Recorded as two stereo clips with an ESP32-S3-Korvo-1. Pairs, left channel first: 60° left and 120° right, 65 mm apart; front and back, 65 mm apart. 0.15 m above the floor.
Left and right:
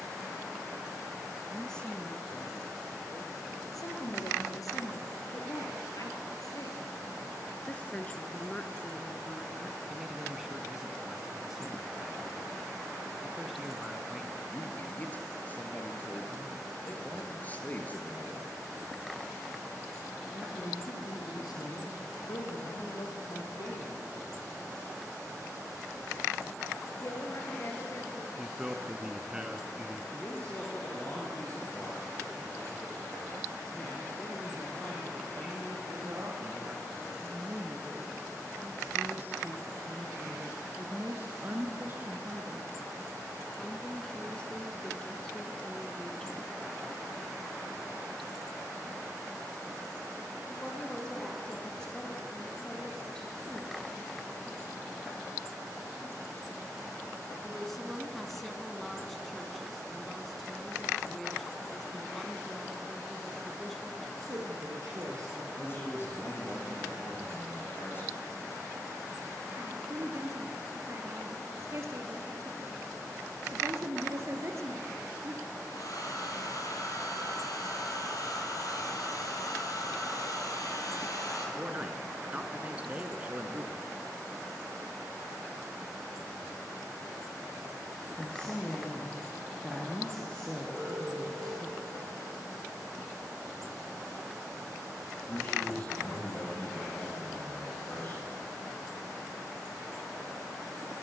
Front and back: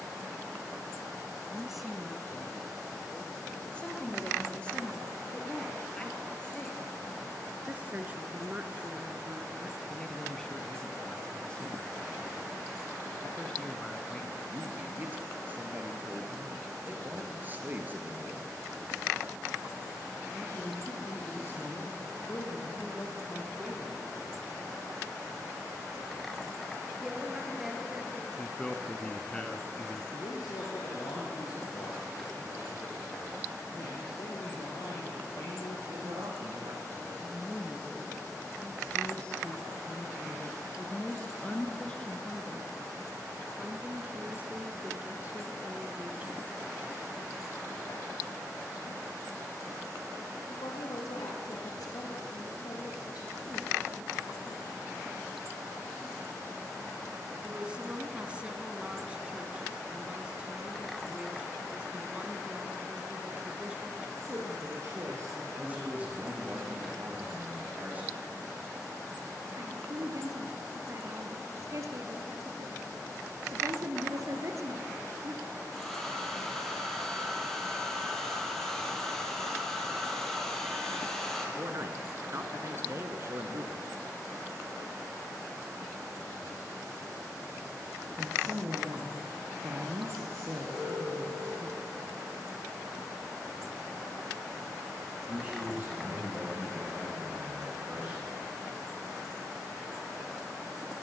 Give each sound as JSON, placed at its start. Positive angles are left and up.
{"t": 1.4, "sound": "a man speaking", "azimuth_deg": 175, "distance_m": 1.0}
{"t": 3.7, "sound": "a woman speaking", "azimuth_deg": 70, "distance_m": 3.0}
{"t": 7.7, "sound": "a woman speaking", "azimuth_deg": 125, "distance_m": 1.8}
{"t": 9.9, "sound": "a man speaking", "azimuth_deg": -50, "distance_m": 1.2}
{"t": 14.5, "sound": "a man speaking", "azimuth_deg": 120, "distance_m": 3.0}
{"t": 20.3, "sound": "a man speaking", "azimuth_deg": 55, "distance_m": 5.5}
{"t": 27.0, "sound": "a woman speaking", "azimuth_deg": 95, "distance_m": 3.0}
{"t": 28.4, "sound": "a man speaking", "azimuth_deg": -55, "distance_m": 1.1}
{"t": 30.1, "sound": "a man speaking", "azimuth_deg": 0, "distance_m": 5.0}
{"t": 35.9, "sound": "a man speaking", "azimuth_deg": -165, "distance_m": 9.5}
{"t": 37.2, "sound": "a woman speaking", "azimuth_deg": -70, "distance_m": 2.0}
{"t": 43.6, "sound": "a woman speaking", "azimuth_deg": 130, "distance_m": 1.3}
{"t": 50.5, "sound": "a woman speaking", "azimuth_deg": -20, "distance_m": 5.0}
{"t": 57.4, "sound": "a woman speaking", "azimuth_deg": 145, "distance_m": 1.5}
{"t": 64.2, "sound": "a man speaking", "azimuth_deg": -140, "distance_m": 3.5}
{"t": 65.6, "sound": "a man speaking", "azimuth_deg": 115, "distance_m": 6.5}
{"t": 69.6, "sound": "a woman speaking", "azimuth_deg": -155, "distance_m": 2.5}
{"t": 75.7, "sound": "a hair dryer", "azimuth_deg": 85, "distance_m": 3.5}
{"t": 81.6, "sound": "a man speaking", "azimuth_deg": 180, "distance_m": 1.9}
{"t": 88.2, "sound": "a woman speaking", "azimuth_deg": 130, "distance_m": 3.0}
{"t": 90.7, "sound": "an alarm", "azimuth_deg": -15, "distance_m": 9.0}
{"t": 95.3, "sound": "a man speaking", "azimuth_deg": 110, "distance_m": 10.0}